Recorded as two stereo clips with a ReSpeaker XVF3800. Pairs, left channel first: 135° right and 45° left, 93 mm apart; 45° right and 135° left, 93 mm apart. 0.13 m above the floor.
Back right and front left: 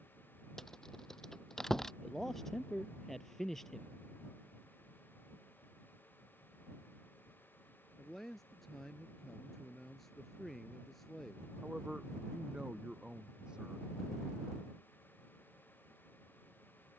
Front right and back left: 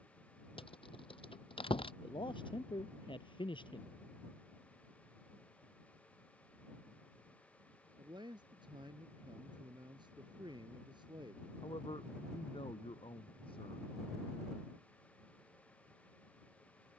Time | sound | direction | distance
0.6 | a rattle | 50° right | ?
2.0 | a man speaking | 45° right | ?
8.0 | a man speaking | 140° left | ?
11.6 | a man speaking | 35° right | ?